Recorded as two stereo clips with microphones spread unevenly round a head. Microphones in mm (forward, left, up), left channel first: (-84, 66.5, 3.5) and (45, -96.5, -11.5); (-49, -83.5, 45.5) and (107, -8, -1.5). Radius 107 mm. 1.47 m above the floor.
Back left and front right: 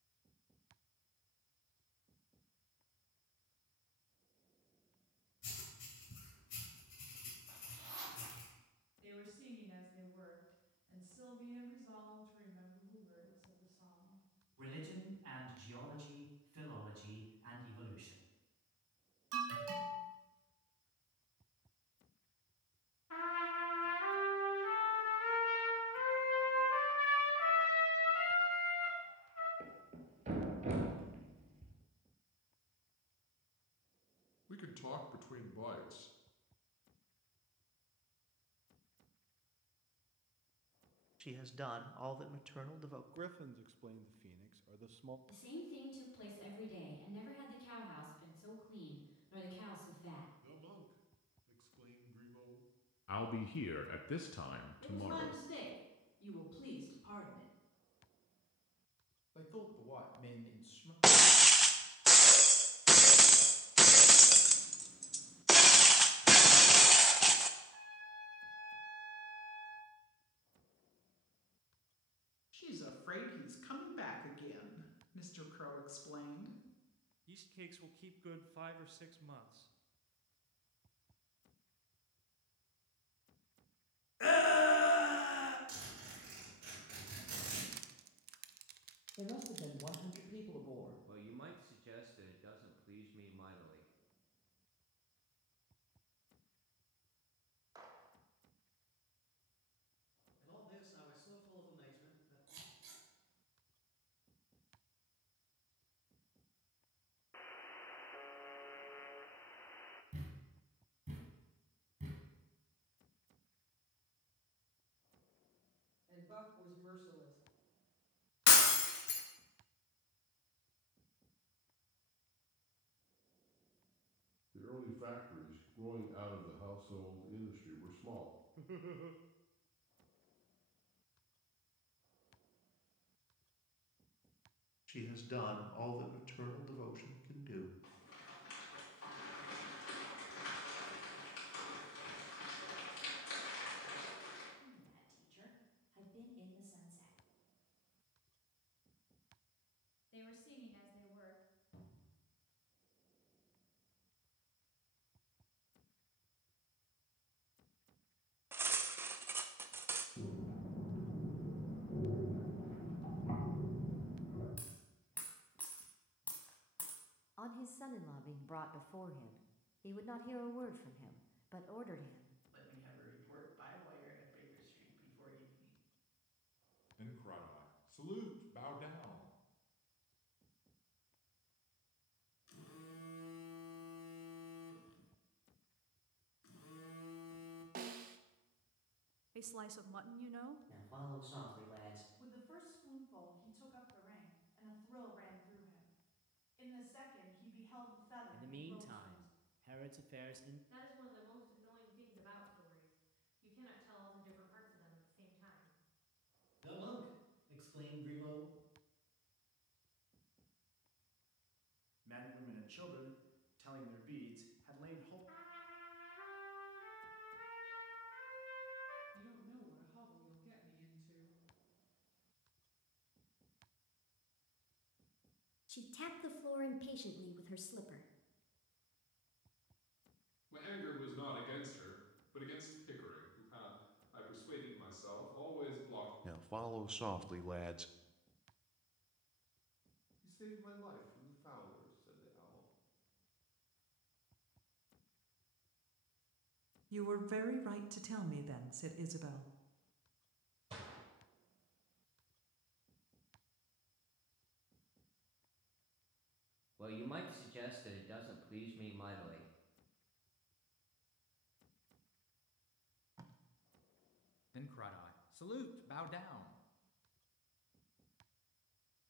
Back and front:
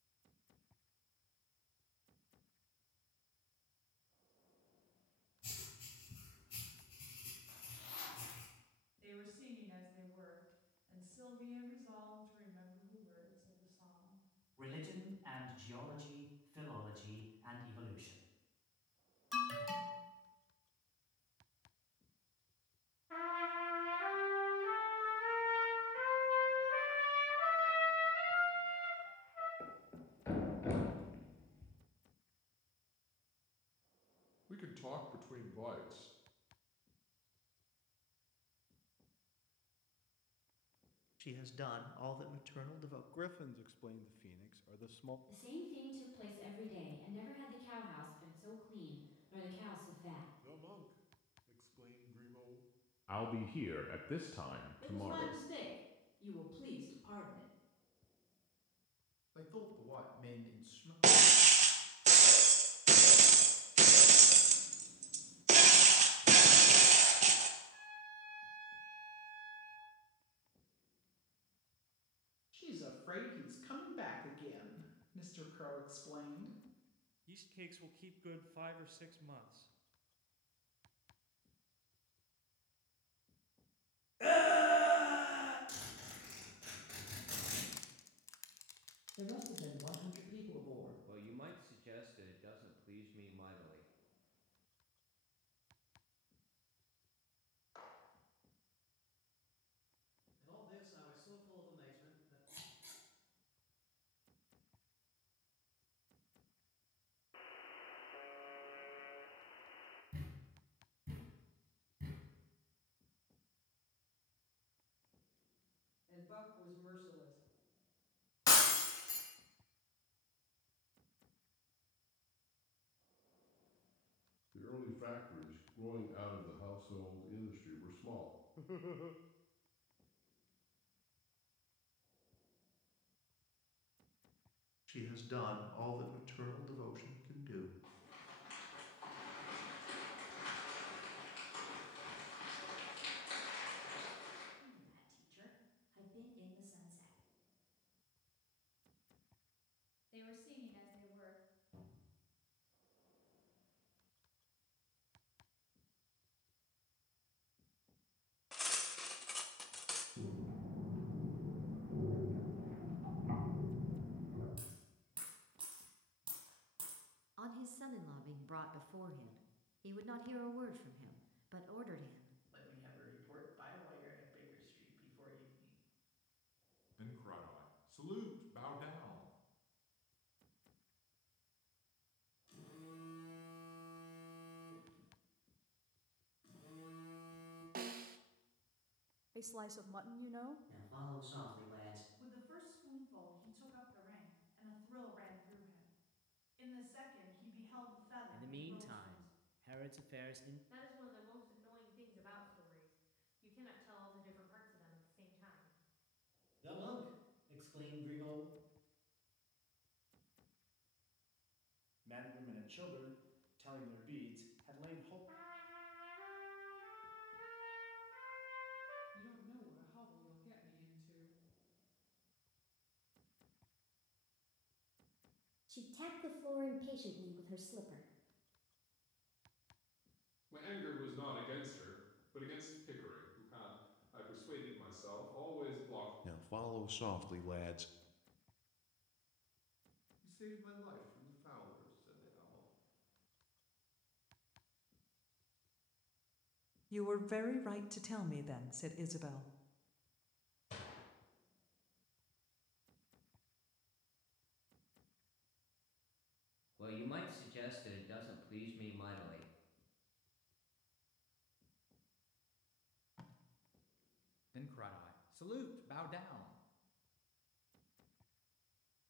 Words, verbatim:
They were singing as they worked, and Sylvia resolved to remember the words of the song. Religion and Geology, Philology and Evolution. We could talk between bites. She has done all that maternal devotion. Griffins, explained the phoenix, are the small... The same thing took place every day, and never had the cow house been so clean, nor the cows so fat. No monk, exclaimed Grimaud. I'll be here at this time tomorrow. It was my mistake. You will please to pardon it. They thought the white men in smoke... She's afraid he's coming back again, Mister Crow explained. Yeast cakes will keep good five or six months. There must have been one hundred people aboard. Well, you might suggest that it doesn't please me mightily. And all this, I was so full of amazement that... And Buck was merciless. The early factories growing out of the household industry were small. She has done all that maternal devotion can do. Teacher, I've been in the sunset. They were singing as they worked. On his son-in-law being brought before him, he would not hear a word from him, but ordered him. Let me have a report by wire at Baker Street before evening. Then cried I, salute, bow down. A slice of mutton, you know? Now follow softly, lads. With the first spoonful, he took up the ring, and a thrill ran through him. In the second, he beheld the feather. In the meantime, Herod's affairs in... That is one of the most annoying things about stories. You cannot tell all the different parts of them at the same time. The monk, exclaimed Grimaud. Men, women, and children, telling their beads, had lain hold... You don't know what a hovel you'll get me into. She tapped the floor impatiently with her slipper. My anger was not against her, but against Pickering, who had, I persuaded myself, always blocked... Now follow softly, lads. You saved my life from the fowlers, said the owl. You were very right to tell me then, said Isabel. Well, you might suggest that it doesn't please me mightily. Then cried I, salute, bow down.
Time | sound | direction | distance
5.4 | writing | 150° left | 3 m
7.5 | a zipper | 125° right | 2.5 m
9.0 | a woman speaking | 10° right | 4 m
14.6 | a man speaking | 40° right | 5 m
19.3 | an alarm | 65° right | 2 m
23.1 | a trumpet | 125° left | 2.5 m
29.6 | a thud | 100° right | 2 m
34.5 | a man speaking | 120° left | 1.1 m
41.2 | a man speaking | 140° right | 0.7 m
43.1 | a man speaking | 105° right | 0.5 m
45.3 | a woman speaking | 145° left | 4 m
50.4 | a man speaking | 45° right | 1.3 m
53.1 | a man speaking | 115° left | 0.5 m
54.8 | a woman speaking | 145° left | 4 m
59.4 | a man speaking | 170° right | 1.7 m
61.0 | breaking glass | 50° left | 0.5 m
67.6 | a trumpet | 5° right | 2 m
72.5 | a woman speaking | 140° left | 1.6 m
77.3 | a man speaking | 15° right | 0.7 m
84.2 | a shout | 145° left | 1.5 m
85.7 | a zipper | 50° right | 4.5 m
87.7 | crushing | 90° right | 0.5 m
89.2 | a woman speaking | 160° right | 1.4 m
91.1 | a man speaking | 15° right | 0.7 m
97.8 | a gunshot | 120° right | 1.2 m
100.4 | a man speaking | 165° left | 3.5 m
102.5 | scissors | 60° right | 2.5 m
107.3 | a buzzer | 165° right | 0.6 m
110.1 | a thud | 5° right | 1.9 m
116.1 | a woman speaking | 120° right | 4.5 m
118.5 | breaking glass | 145° left | 1.2 m
124.5 | a man speaking | 115° right | 1.3 m
128.6 | laughter | 80° right | 0.6 m
134.9 | a man speaking | 175° left | 1.3 m
137.8 | a rattle | 140° left | 4 m
144.6 | a woman speaking | 10° left | 3 m
150.1 | a woman speaking | 160° left | 1.7 m
151.7 | a cupboard door | 90° left | 1.6 m
158.5 | cutlery clinking | 120° right | 0.5 m
160.2 | breathing | 65° left | 1.9 m
164.6 | a dropped coin | 80° left | 1.3 m
167.4 | a woman speaking | 50° left | 0.7 m
172.5 | a man speaking | 45° right | 4.5 m
177.0 | a man speaking | straight behind | 1.4 m
182.5 | a phone buzzing | 140° left | 1.1 m
187.8 | a snare drum | straight ahead | 0.5 m
189.3 | a woman speaking | 50° right | 0.6 m
190.7 | a man speaking | 30° left | 4 m
192.2 | a woman speaking | 55° left | 3 m
198.3 | a man speaking | straight ahead | 0.6 m
200.7 | a woman speaking | 55° right | 3.5 m
206.6 | a man speaking | 20° right | 4 m
212.1 | a man speaking | 30° right | 1.8 m
215.3 | a trumpet | 100° left | 1.9 m
219.1 | a woman speaking | 100° right | 2 m
225.7 | a woman speaking | 105° left | 0.9 m
230.5 | a man speaking | 130° left | 3.5 m
236.2 | a man speaking | 140° right | 0.6 m
240.2 | a man speaking | 160° right | 2 m
246.9 | a woman speaking | 70° right | 0.7 m
250.7 | a gunshot | 115° right | 4.5 m
256.8 | a man speaking | 135° right | 1.1 m
263.2 | tape being pulled | 110° right | 0.6 m
264.5 | a man speaking | 160° left | 0.7 m